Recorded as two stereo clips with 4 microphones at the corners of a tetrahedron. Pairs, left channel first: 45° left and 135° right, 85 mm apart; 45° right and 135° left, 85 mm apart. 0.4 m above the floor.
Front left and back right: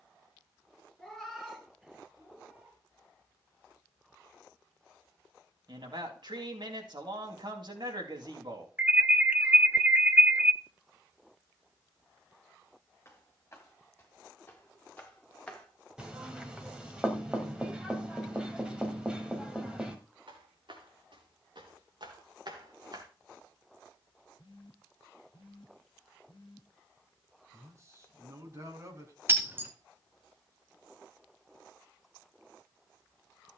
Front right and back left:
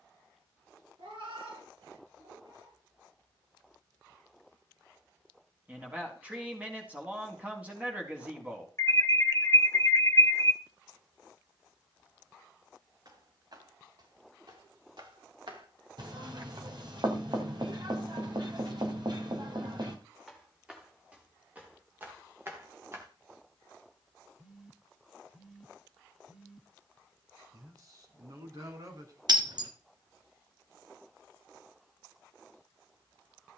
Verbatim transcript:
In about three minutes, along comes another gazebo. No doubt of it.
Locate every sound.
1.0 s a cat meowing: 125° left, 3 m; by 2.8 s 155° left, 3.5 m
5.7 s a man speaking: 155° right, 4 m
8.8 s an alarm: 70° right, 1.1 m
13.1 s footsteps: 105° left, 4.5 m; by 15.7 s 120° left, 3 m
16.0 s knocking: 145° left, 2.5 m
20.3 s footsteps: 140° right, 4 m; by 23.1 s 170° right, 4 m
24.4 s a phone buzzing: 55° left, 1.4 m
27.5 s a man speaking: 175° left, 3.5 m
29.3 s breaking glass: 165° left, 2.5 m